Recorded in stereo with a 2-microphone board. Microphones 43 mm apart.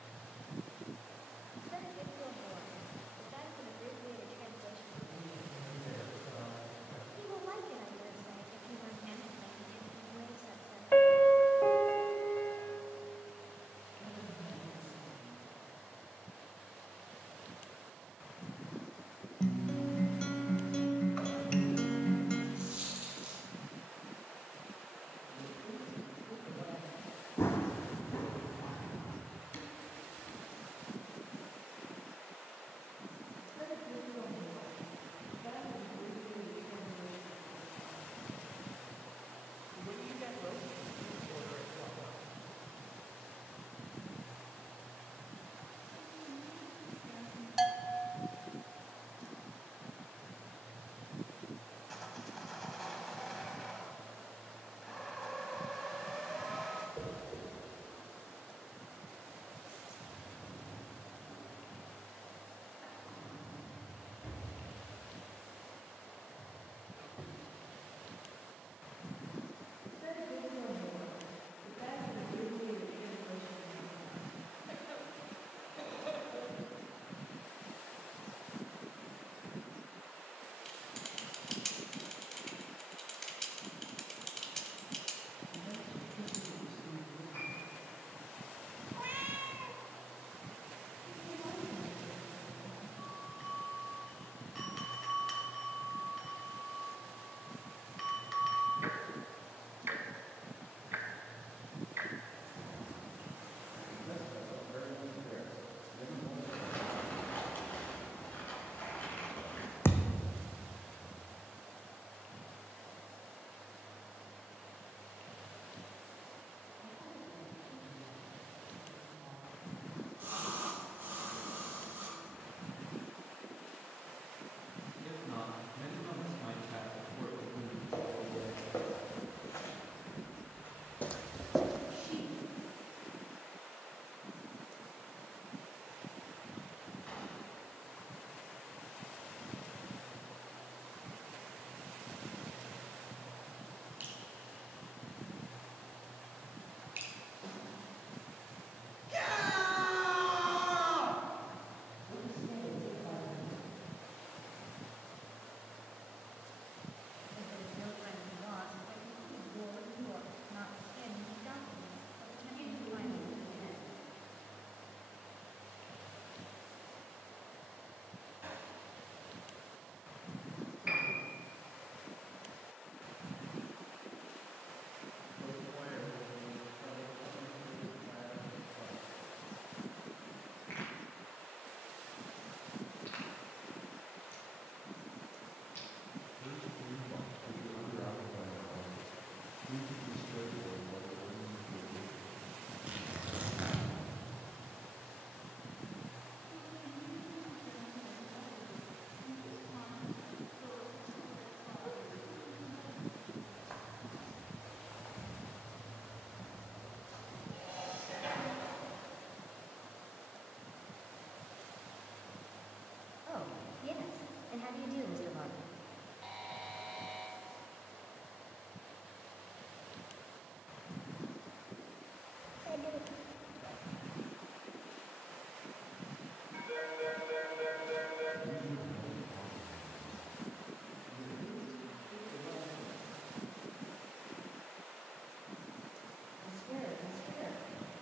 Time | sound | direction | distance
1.6 | a woman speaking | 20° right (ahead or behind) | 0.9 m
4.9 | a man speaking | 60° left (ahead or behind) | 4 m
7.2 | a woman speaking | 25° right (ahead or behind) | 0.9 m
10.9 | a piano | 45° left (ahead or behind) | 0.5 m
14.0 | a man speaking | 45° left (ahead or behind) | 4 m
19.4 | a guitar | 20° left (ahead or behind) | 0.7 m
22.6 | a dropped coin | 20° right (ahead or behind) | 3 m
25.3 | a man speaking | 15° right (ahead or behind) | 1.4 m
27.4 | running footsteps | 70° left (ahead or behind) | 0.6 m
29.5 | dishes clattering | 45° left (ahead or behind) | 1.5 m
33.4 | a woman speaking | 40° left (ahead or behind) | 3 m
39.8 | a woman speaking | 5° right (ahead or behind) | 0.9 m
45.9 | a woman speaking | 30° left (ahead or behind) | 2 m
47.6 | a bell | 10° right (ahead or behind) | 0.7 m
51.9 | sawing | 5° left (ahead or behind) | 1.1 m
57.0 | a dropped coin | 15° right (ahead or behind) | 4 m
60.0 | a drawer | 5° left (ahead or behind) | 3.5 m
66.9 | a squeak | 20° right (ahead or behind) | 0.8 m
69.8 | a woman speaking | 75° left (ahead or behind) | 4 m
74.7 | a cough | 5° left (ahead or behind) | 1.5 m
80.7 | typing on a keyboard | 10° left (ahead or behind) | 1.2 m
85.5 | a man speaking | 15° left (ahead or behind) | 2.5 m
87.3 | a piano | 65° left (ahead or behind) | 3.5 m
88.9 | a cat meowing | 45° right (ahead or behind) | 0.9 m
91.0 | a woman speaking | 75° left (ahead or behind) | 4 m
93.0 | a doorbell | 5° left (ahead or behind) | 1.7 m
98.8 | ticking | 70° right (ahead or behind) | 0.9 m
102.3 | keys jangling | 55° right (ahead or behind) | 3 m
103.8 | a man speaking | 45° left (ahead or behind) | 3.5 m
106.4 | crumpling | 40° left (ahead or behind) | 2.5 m
109.8 | a thud | 55° left (ahead or behind) | 0.7 m
116.8 | a woman speaking | 30° right (ahead or behind) | 3 m
119.9 | a splash | 50° right (ahead or behind) | 3.5 m
125.0 | a man speaking | centre (ahead or behind) | 2.5 m
127.5 | footsteps | 85° left | 3 m
131.9 | a woman speaking | 20° right (ahead or behind) | 3.5 m
137.1 | a gunshot | 25° left (ahead or behind) | 1.2 m
144.0 | dripping | 45° right (ahead or behind) | 1.7 m
147.4 | a snare drum | 15° right (ahead or behind) | 3.5 m
149.1 | a scream | 5° right (ahead or behind) | 1.0 m
152.1 | a man speaking | 40° left (ahead or behind) | 2 m
157.3 | a woman speaking | 30° right (ahead or behind) | 1.1 m
162.4 | a woman speaking | 45° left (ahead or behind) | 3.5 m
168.4 | a gunshot | 55° right (ahead or behind) | 1.1 m
170.9 | a piano | 20° right (ahead or behind) | 2.5 m
175.4 | a man speaking | 10° right (ahead or behind) | 2 m
180.7 | a pop | 50° left (ahead or behind) | 3 m
186.3 | a man speaking | 15° left (ahead or behind) | 1.2 m
192.9 | tearing paper | 35° right (ahead or behind) | 1.4 m
196.5 | a woman speaking | 45° left (ahead or behind) | 2.5 m
201.8 | laughter | 25° left (ahead or behind) | 1.8 m
203.4 | footsteps | 5° left (ahead or behind) | 2.5 m
207.5 | dishes clattering | 35° right (ahead or behind) | 3.5 m
213.3 | a woman speaking | 20° right (ahead or behind) | 1.0 m
216.2 | a buzzer | 10° right (ahead or behind) | 1.3 m
222.4 | a child speaking | 35° right (ahead or behind) | 0.6 m
226.5 | a phone ringing | 45° right (ahead or behind) | 1.9 m
228.4 | a man speaking | centre (ahead or behind) | 1.3 m
231.1 | a man speaking | 15° left (ahead or behind) | 3.5 m
236.4 | a woman speaking | 5° right (ahead or behind) | 4.5 m